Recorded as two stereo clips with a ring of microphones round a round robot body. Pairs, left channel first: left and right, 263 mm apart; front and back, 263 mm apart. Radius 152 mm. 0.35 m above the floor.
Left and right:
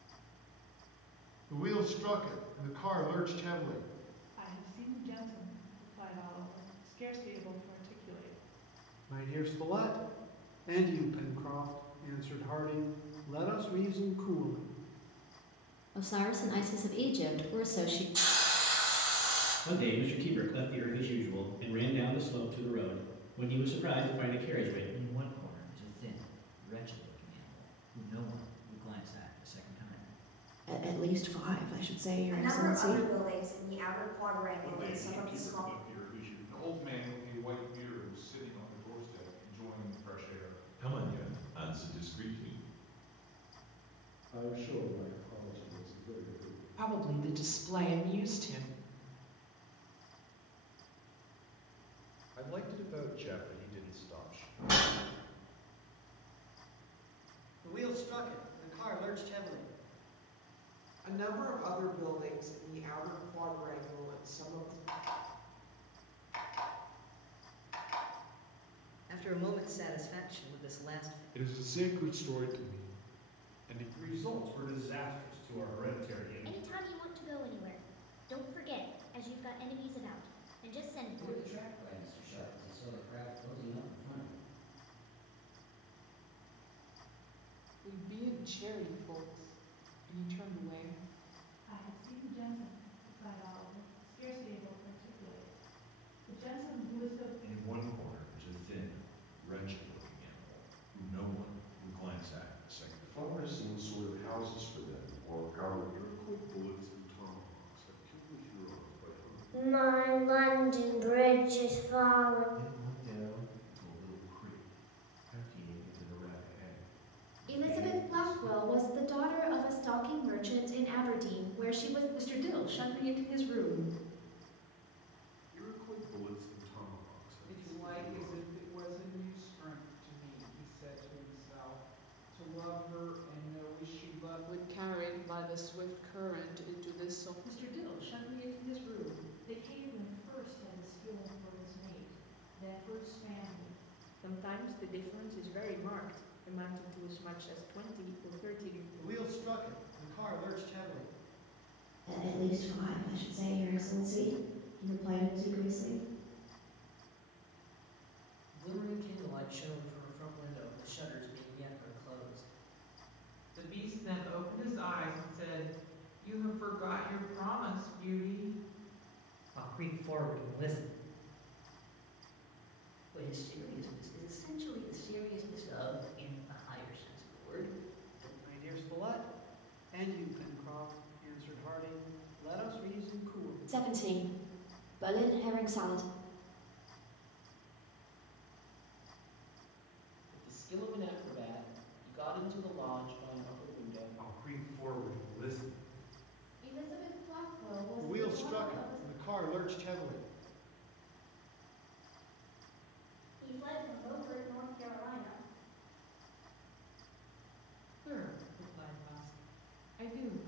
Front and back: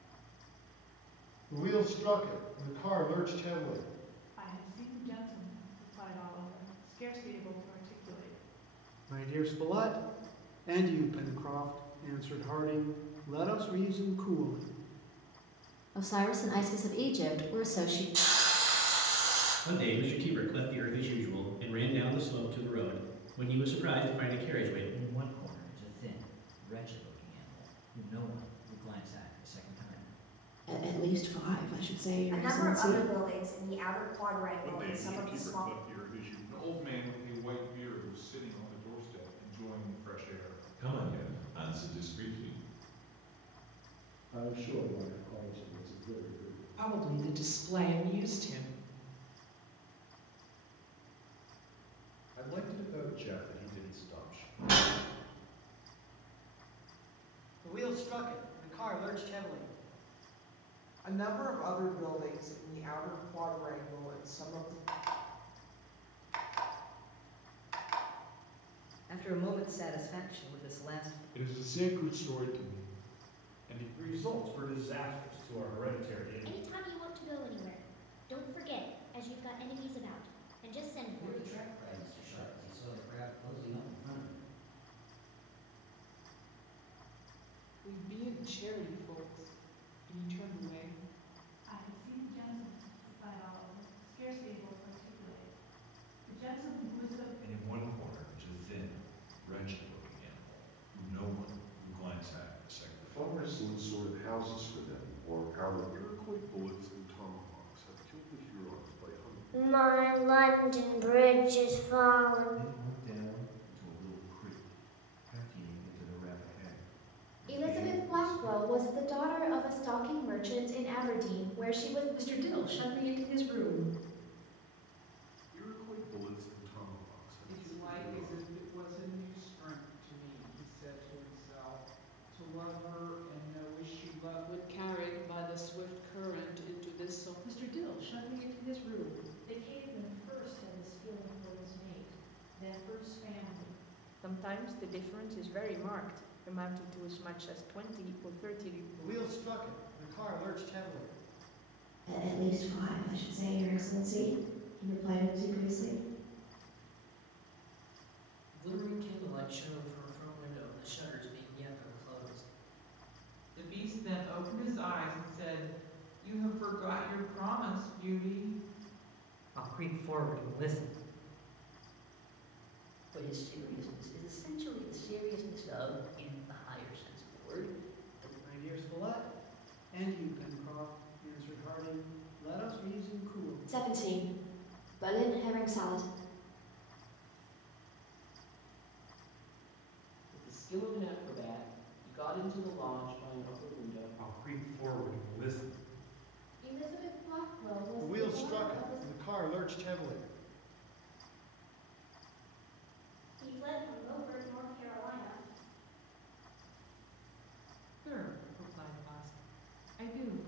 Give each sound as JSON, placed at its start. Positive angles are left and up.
{"t": 1.5, "sound": "a man speaking", "azimuth_deg": -5, "distance_m": 1.5}
{"t": 4.4, "sound": "a woman speaking", "azimuth_deg": -70, "distance_m": 1.0}
{"t": 9.1, "sound": "a man speaking", "azimuth_deg": 135, "distance_m": 0.8}
{"t": 15.9, "sound": "a woman speaking", "azimuth_deg": 55, "distance_m": 0.9}
{"t": 18.1, "sound": "a hiss", "azimuth_deg": -165, "distance_m": 2.0}
{"t": 19.6, "sound": "a man speaking", "azimuth_deg": 150, "distance_m": 2.5}
{"t": 24.9, "sound": "a man speaking", "azimuth_deg": -140, "distance_m": 2.0}
{"t": 30.7, "sound": "a woman speaking", "azimuth_deg": -25, "distance_m": 0.8}
{"t": 32.3, "sound": "a woman speaking", "azimuth_deg": -90, "distance_m": 1.6}
{"t": 34.6, "sound": "a man speaking", "azimuth_deg": 105, "distance_m": 0.8}
{"t": 36.5, "sound": "a man speaking", "azimuth_deg": -165, "distance_m": 2.5}
{"t": 40.8, "sound": "a man speaking", "azimuth_deg": 175, "distance_m": 1.1}
{"t": 44.3, "sound": "a man speaking", "azimuth_deg": -170, "distance_m": 2.5}
{"t": 46.8, "sound": "a woman speaking", "azimuth_deg": 180, "distance_m": 1.7}
{"t": 52.4, "sound": "a man speaking", "azimuth_deg": 10, "distance_m": 1.4}
{"t": 54.6, "sound": "a whoosh", "azimuth_deg": -165, "distance_m": 2.5}
{"t": 57.6, "sound": "a man speaking", "azimuth_deg": -95, "distance_m": 1.5}
{"t": 61.0, "sound": "a woman speaking", "azimuth_deg": -70, "distance_m": 1.6}
{"t": 64.9, "sound": "an alarm clock", "azimuth_deg": 150, "distance_m": 1.6}
{"t": 69.1, "sound": "a man speaking", "azimuth_deg": -80, "distance_m": 1.0}
{"t": 71.3, "sound": "a man speaking", "azimuth_deg": -50, "distance_m": 1.1}
{"t": 74.0, "sound": "a man speaking", "azimuth_deg": -120, "distance_m": 1.9}
{"t": 76.5, "sound": "a woman speaking", "azimuth_deg": 40, "distance_m": 0.8}
{"t": 81.2, "sound": "a man speaking", "azimuth_deg": 150, "distance_m": 2.5}
{"t": 87.8, "sound": "a woman speaking", "azimuth_deg": -35, "distance_m": 0.9}
{"t": 91.7, "sound": "a woman speaking", "azimuth_deg": 150, "distance_m": 2.0}
{"t": 97.4, "sound": "a man speaking", "azimuth_deg": -175, "distance_m": 2.0}
{"t": 103.0, "sound": "a man speaking", "azimuth_deg": 175, "distance_m": 1.9}
{"t": 105.9, "sound": "a man speaking", "azimuth_deg": 105, "distance_m": 0.9}
{"t": 109.5, "sound": "singing", "azimuth_deg": -145, "distance_m": 0.6}
{"t": 112.5, "sound": "a man speaking", "azimuth_deg": -130, "distance_m": 2.0}
{"t": 117.5, "sound": "a woman speaking", "azimuth_deg": -95, "distance_m": 1.2}
{"t": 122.1, "sound": "a woman speaking", "azimuth_deg": 180, "distance_m": 2.0}
{"t": 125.5, "sound": "a man speaking", "azimuth_deg": -140, "distance_m": 1.7}
{"t": 127.5, "sound": "a woman speaking", "azimuth_deg": -160, "distance_m": 1.7}
{"t": 134.5, "sound": "a woman speaking", "azimuth_deg": -30, "distance_m": 0.8}
{"t": 137.4, "sound": "a woman speaking", "azimuth_deg": -170, "distance_m": 3.0}
{"t": 139.5, "sound": "a woman speaking", "azimuth_deg": 155, "distance_m": 2.5}
{"t": 144.2, "sound": "a woman speaking", "azimuth_deg": 95, "distance_m": 0.9}
{"t": 149.0, "sound": "a man speaking", "azimuth_deg": -140, "distance_m": 2.5}
{"t": 152.1, "sound": "a woman speaking", "azimuth_deg": 165, "distance_m": 2.0}
{"t": 158.5, "sound": "a man speaking", "azimuth_deg": -170, "distance_m": 1.9}
{"t": 163.6, "sound": "a woman speaking", "azimuth_deg": 170, "distance_m": 1.7}
{"t": 169.6, "sound": "a man speaking", "azimuth_deg": -145, "distance_m": 1.4}
{"t": 173.1, "sound": "a man speaking", "azimuth_deg": 120, "distance_m": 1.6}
{"t": 178.4, "sound": "a man speaking", "azimuth_deg": -60, "distance_m": 1.5}
{"t": 183.7, "sound": "a woman speaking", "azimuth_deg": -50, "distance_m": 1.0}
{"t": 190.3, "sound": "a woman speaking", "azimuth_deg": -50, "distance_m": 1.6}
{"t": 194.2, "sound": "a man speaking", "azimuth_deg": 175, "distance_m": 2.5}
{"t": 196.6, "sound": "a woman speaking", "azimuth_deg": -170, "distance_m": 2.5}
{"t": 198.0, "sound": "a man speaking", "azimuth_deg": -135, "distance_m": 0.9}
{"t": 203.4, "sound": "a woman speaking", "azimuth_deg": 180, "distance_m": 1.7}
{"t": 208.1, "sound": "a woman speaking", "azimuth_deg": -150, "distance_m": 1.3}